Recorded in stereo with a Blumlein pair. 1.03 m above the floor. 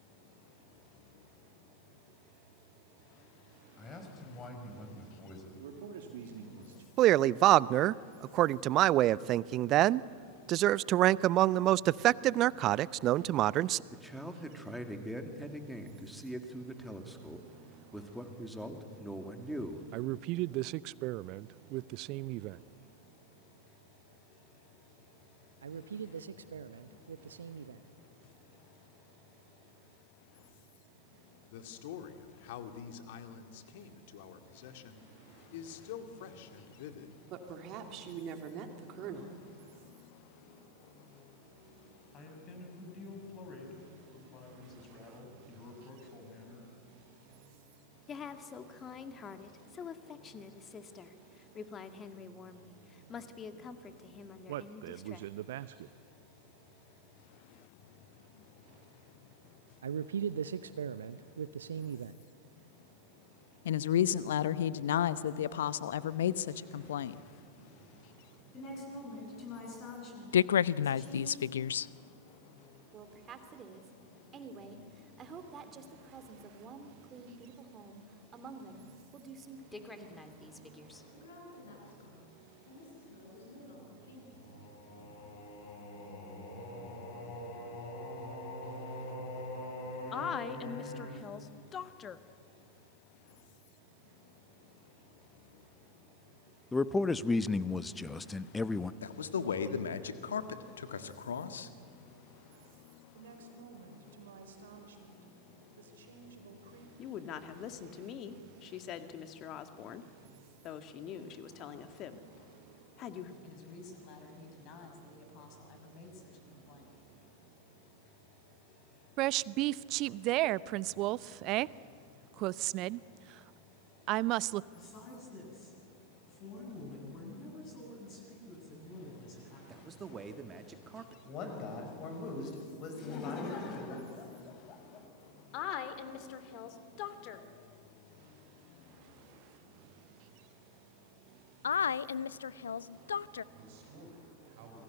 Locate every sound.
3.8 s a man speaking: 25° left, 6.5 m
5.6 s a man speaking: 55° right, 2.5 m
7.0 s a man speaking: 35° right, 0.5 m
13.9 s a man speaking: straight ahead, 3 m
19.9 s a man speaking: 40° right, 0.5 m
25.6 s a man speaking: 70° right, 0.9 m
31.5 s a man speaking: 50° left, 2 m
37.3 s a woman speaking: 40° right, 3 m
42.1 s a man speaking: 35° left, 7.5 m
48.1 s a woman speaking: 25° left, 1.9 m
54.5 s a man speaking: 55° right, 0.6 m
59.8 s a man speaking: 65° right, 0.7 m
63.6 s a woman speaking: 60° left, 0.8 m
68.5 s a woman speaking: 35° left, 9 m
70.3 s a woman speaking: 65° left, 0.6 m
72.9 s a woman speaking: 25° right, 3 m
79.7 s a woman speaking: 5° left, 3 m
81.0 s a woman speaking: 65° left, 10 m
84.3 s singing: 55° left, 7 m
90.1 s a woman speaking: 25° left, 1.3 m
96.7 s a man speaking: 10° left, 0.9 m
99.0 s a man speaking: 65° left, 1.6 m
103.1 s a woman speaking: 60° right, 5 m
107.0 s a woman speaking: 35° left, 2 m
113.4 s a woman speaking: 40° left, 6 m
119.2 s a woman speaking: 40° right, 0.6 m
124.7 s a woman speaking: 35° left, 10 m
129.7 s a man speaking: 20° right, 1.6 m
131.2 s a man speaking: 35° left, 6.5 m
132.9 s laughter: 35° left, 6 m
135.5 s a woman speaking: 40° left, 2.5 m
141.6 s a woman speaking: 70° left, 0.7 m
143.5 s a man speaking: 50° right, 5.5 m